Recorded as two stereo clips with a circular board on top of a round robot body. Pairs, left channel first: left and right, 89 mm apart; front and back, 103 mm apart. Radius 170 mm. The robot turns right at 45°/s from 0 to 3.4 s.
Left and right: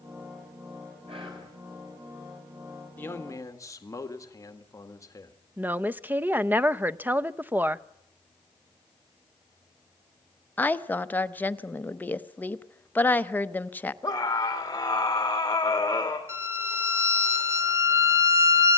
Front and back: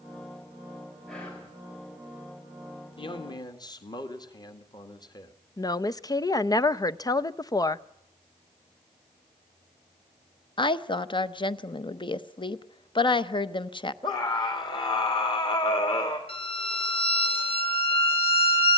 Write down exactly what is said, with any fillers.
The young man smote his hand upon his head. No, Miss Katie, I never heard tell of it before. I thought our gentlemen would be asleep, but I heard them check.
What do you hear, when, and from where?
1.1 s whispering: 85° right, 4 m; by 1.5 s 65° right, 4 m
3.0 s a man speaking: 20° left, 2 m; by 5.4 s 40° left, 2 m
5.6 s a woman speaking: 30° right, 0.9 m
10.6 s a woman speaking: 25° left, 1.1 m
14.0 s a scream: 40° left, 2.5 m
16.3 s a violin: 30° right, 3 m